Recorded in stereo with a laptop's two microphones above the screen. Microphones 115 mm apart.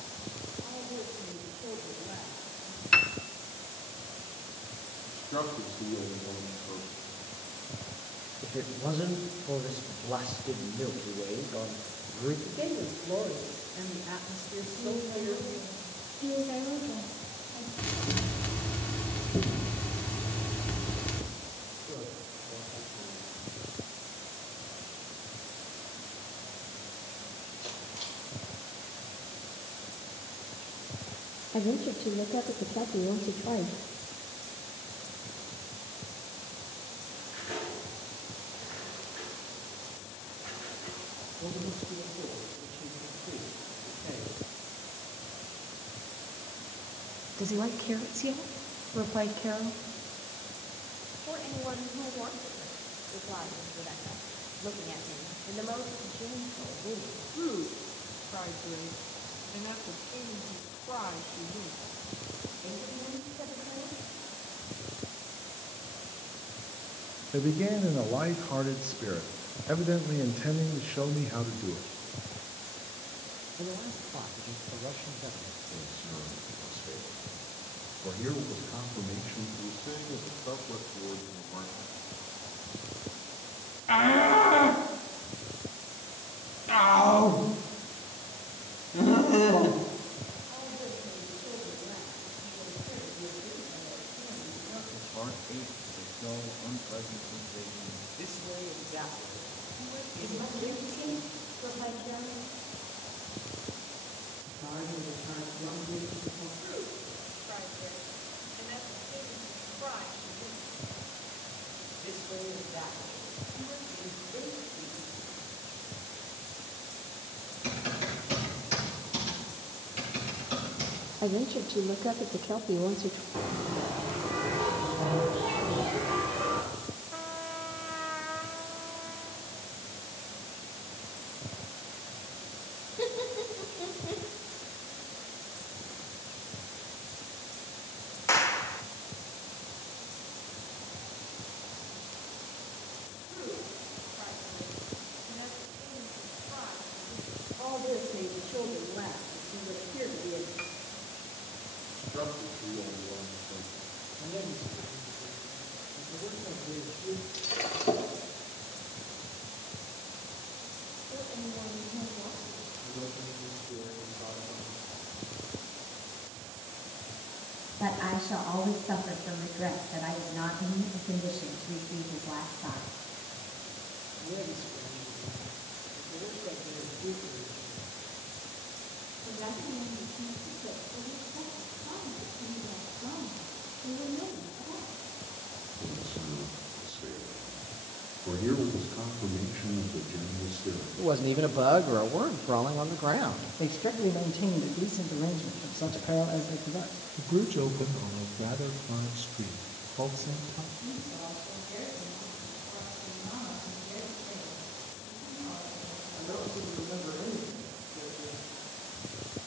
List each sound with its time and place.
0.6 s a woman speaking: 70° right (ahead or behind), 3 m; by 2.8 s 60° right (ahead or behind), 4 m
2.9 s a piano: 5° left (ahead or behind), 0.8 m
5.1 s a man speaking: 75° left (ahead or behind), 1.2 m
8.4 s a man speaking: 10° right (ahead or behind), 0.9 m
12.4 s a woman speaking: 30° right (ahead or behind), 2.5 m
14.8 s a woman speaking: 65° right (ahead or behind), 4.5 m
16.2 s a woman speaking: 75° right (ahead or behind), 3.5 m
17.8 s a thud: 15° left (ahead or behind), 1.0 m
21.9 s a man speaking: 60° right (ahead or behind), 4.5 m
27.6 s a camera shutter: 80° right, 2 m
31.5 s a woman speaking: 60° left (ahead or behind), 0.5 m
37.1 s cutlery clinking: 75° right (ahead or behind), 5.5 m
41.4 s a man speaking: 70° right (ahead or behind), 1.8 m
47.4 s a woman speaking: 25° right (ahead or behind), 0.6 m
51.3 s a woman speaking: 10° right (ahead or behind), 1.0 m
57.3 s a woman speaking: 30° left (ahead or behind), 1.0 m
62.6 s a woman speaking: 60° right (ahead or behind), 4 m
67.3 s a man speaking: 10° right (ahead or behind), 0.7 m
73.6 s a man speaking: 50° right (ahead or behind), 0.7 m
75.7 s a man speaking: 15° right (ahead or behind), 1.3 m
79.6 s a man speaking: 55° left (ahead or behind), 1.1 m
83.9 s a shout: 75° left (ahead or behind), 1.2 m
90.5 s a woman speaking: 60° right (ahead or behind), 6.5 m
94.9 s a man speaking: 20° left (ahead or behind), 1.1 m
98.2 s a man speaking: 70° right (ahead or behind), 1.6 m
100.2 s a woman speaking: 70° right (ahead or behind), 6.5 m
104.5 s a woman speaking: 80° right, 3.5 m
106.6 s a woman speaking: 75° right (ahead or behind), 3 m
112.0 s a man speaking: 50° right (ahead or behind), 5 m
117.6 s typing on a keyboard: 85° right, 6 m
121.2 s a woman speaking: 40° right (ahead or behind), 0.8 m
123.3 s a bell: 55° right (ahead or behind), 3.5 m
127.1 s a trumpet: 5° right (ahead or behind), 0.8 m
133.0 s laughter: 15° left (ahead or behind), 1.7 m
138.3 s a clap: 25° left (ahead or behind), 0.6 m
143.3 s a woman speaking: 85° right, 6 m
147.6 s a woman speaking: 80° right, 3 m
150.6 s a piano: centre (ahead or behind), 1.5 m
151.9 s a man speaking: 70° right (ahead or behind), 2.5 m
154.2 s a man speaking: 20° right (ahead or behind), 1.8 m
157.3 s breaking glass: 75° left (ahead or behind), 1.3 m
161.1 s a woman speaking: 85° right, 6.5 m
162.8 s a man speaking: 85° right, 5.5 m
167.8 s a woman speaking: 15° right (ahead or behind), 2 m
174.2 s a man speaking: 85° right, 2.5 m
179.2 s a woman speaking: 45° right (ahead or behind), 4.5 m
185.8 s a man speaking: 35° right (ahead or behind), 1.9 m
191.0 s a man speaking: 45° right (ahead or behind), 0.6 m
193.6 s a man speaking: 40° left (ahead or behind), 0.7 m
197.2 s a man speaking: 65° right (ahead or behind), 0.9 m
200.8 s a woman speaking: 65° right (ahead or behind), 6.5 m
206.2 s a woman speaking: 50° right (ahead or behind), 2.5 m